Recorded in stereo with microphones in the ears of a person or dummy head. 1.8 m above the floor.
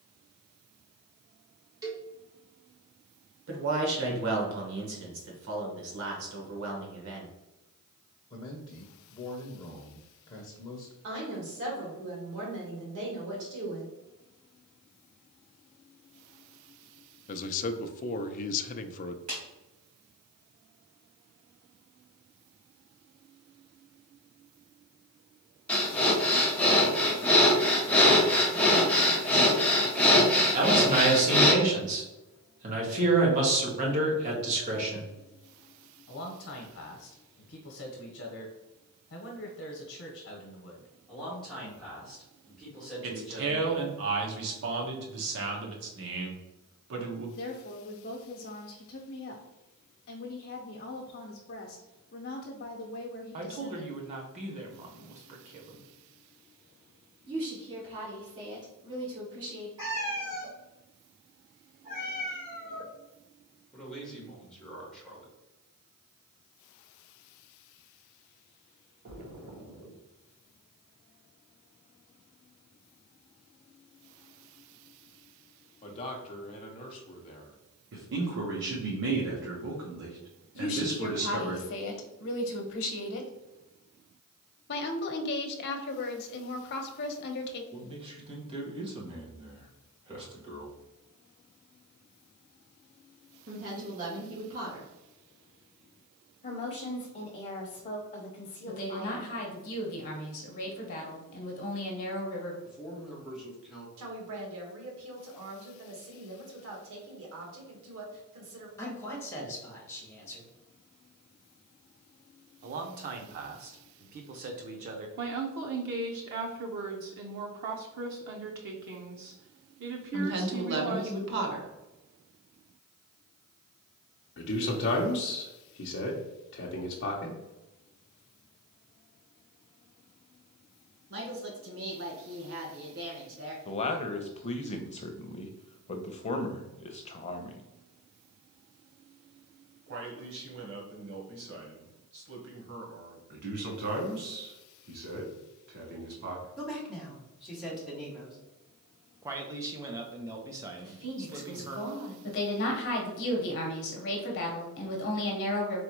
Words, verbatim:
But why should I dwell upon the incidents that followed this last overwhelming event? Clementi, born in Rome, passed most... I know several who have more money than they know what to do with. As I said before, he is heading for a... Alice and I have seen patience, and I fear I must surrender at discretion. A long time passed, and people said to each other, I wonder if there is a church out in the wood. A long time passed, and people said to its each other... Its tail and eyes responded to the sound of its name, but it would... Therefore, with both his arms he took me up, and when he had me all upon his breast, remounted by the way where he I descended... told her you would not be there, Mom, whispered Caleb. You should hear Patty say it, really to appreciate... What a lazy bones you are, Charlotte. A doctor and a nurse were there. If inquiry should be made after Oakenlate, and this were discovered... You should hear Patty say it, really to appreciate it. My uncle engaged afterwards in more prosperous undertakings. What makes you think there is a man there? asked the girl. From ten to eleven, he would potter. Her motions in air spoke of the concealed... But they did not hide the view of the armies arrayed for battle, and with only a narrow river... Four members of Count... Shall we brand every appeal to arms within the city limits without taking the object into a consideration? I'm quite satisfied, she answered. A long time passed, and people said to each other... My uncle engaged afterwards in more prosperous undertakings. It appears From ten to eleven, he would potter. I do sometimes, he said, tapping his pocket. Michaels looks to me like he had the advantage there. The latter is pleasing, certainly, but the former is charming. Quietly she went up and knelt beside him, slipping her arm. I do sometimes, he said, tapping his pocket. Go back now, she said to the negroes. Quietly she went up and knelt beside him, Phoenix slipping her arm. But they did not hide the view of the armies arrayed for battle, and with only a narrow river.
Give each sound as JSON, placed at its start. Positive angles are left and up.
{"t": 1.8, "sound": "a cowbell", "side_deg": -10, "distance_m": 1.3}
{"t": 3.5, "sound": "a man speaking", "side_deg": -65, "distance_m": 1.3}
{"t": 8.3, "sound": "a man speaking", "side_deg": 25, "distance_m": 0.6}
{"t": 11.0, "sound": "a woman speaking", "side_deg": -75, "distance_m": 2.0}
{"t": 17.3, "sound": "a man speaking", "side_deg": 45, "distance_m": 0.5}
{"t": 19.3, "sound": "a clap", "side_deg": -35, "distance_m": 1.1}
{"t": 25.7, "sound": "breathing", "side_deg": 10, "distance_m": 1.0}
{"t": 30.5, "sound": "a man speaking", "side_deg": -35, "distance_m": 1.7}
{"t": 36.1, "sound": "a man speaking", "side_deg": 50, "distance_m": 1.1}
{"t": 41.1, "sound": "a man speaking", "side_deg": 5, "distance_m": 1.5}
{"t": 43.0, "sound": "a man speaking", "side_deg": -70, "distance_m": 1.2}
{"t": 47.4, "sound": "a woman speaking", "side_deg": 50, "distance_m": 0.8}
{"t": 53.3, "sound": "a woman speaking", "side_deg": -30, "distance_m": 0.6}
{"t": 57.3, "sound": "a woman speaking", "side_deg": -60, "distance_m": 1.4}
{"t": 59.8, "sound": "a cat meowing", "side_deg": -15, "distance_m": 1.4}
{"t": 63.7, "sound": "a man speaking", "side_deg": 5, "distance_m": 1.7}
{"t": 69.0, "sound": "a splash", "side_deg": -50, "distance_m": 1.0}
{"t": 75.8, "sound": "a man speaking", "side_deg": 35, "distance_m": 0.8}
{"t": 77.9, "sound": "a man speaking", "side_deg": -65, "distance_m": 1.0}
{"t": 80.5, "sound": "a woman speaking", "side_deg": 65, "distance_m": 0.9}
{"t": 84.7, "sound": "a woman speaking", "side_deg": 60, "distance_m": 0.9}
{"t": 87.7, "sound": "a man speaking", "side_deg": -25, "distance_m": 1.4}
{"t": 93.5, "sound": "a woman speaking", "side_deg": -40, "distance_m": 1.4}
{"t": 96.4, "sound": "a woman speaking", "side_deg": 25, "distance_m": 0.7}
{"t": 98.7, "sound": "a woman speaking", "side_deg": 50, "distance_m": 1.0}
{"t": 102.7, "sound": "a man speaking", "side_deg": 0, "distance_m": 1.4}
{"t": 104.0, "sound": "a woman speaking", "side_deg": -80, "distance_m": 1.5}
{"t": 108.8, "sound": "a man speaking", "side_deg": 10, "distance_m": 1.7}
{"t": 112.6, "sound": "a man speaking", "side_deg": -40, "distance_m": 0.5}
{"t": 115.2, "sound": "a woman speaking", "side_deg": -45, "distance_m": 0.5}
{"t": 120.1, "sound": "a woman speaking", "side_deg": -60, "distance_m": 1.3}
{"t": 124.4, "sound": "a man speaking", "side_deg": 60, "distance_m": 0.7}
{"t": 131.1, "sound": "a woman speaking", "side_deg": -60, "distance_m": 1.5}
{"t": 133.7, "sound": "a man speaking", "side_deg": 30, "distance_m": 0.5}
{"t": 139.9, "sound": "a man speaking", "side_deg": -60, "distance_m": 1.3}
{"t": 143.3, "sound": "a man speaking", "side_deg": -50, "distance_m": 1.1}
{"t": 146.6, "sound": "a man speaking", "side_deg": 0, "distance_m": 1.4}
{"t": 149.2, "sound": "a man speaking", "side_deg": -10, "distance_m": 0.5}
{"t": 150.8, "sound": "a woman speaking", "side_deg": -60, "distance_m": 1.2}
{"t": 152.2, "sound": "a woman speaking", "side_deg": 50, "distance_m": 1.0}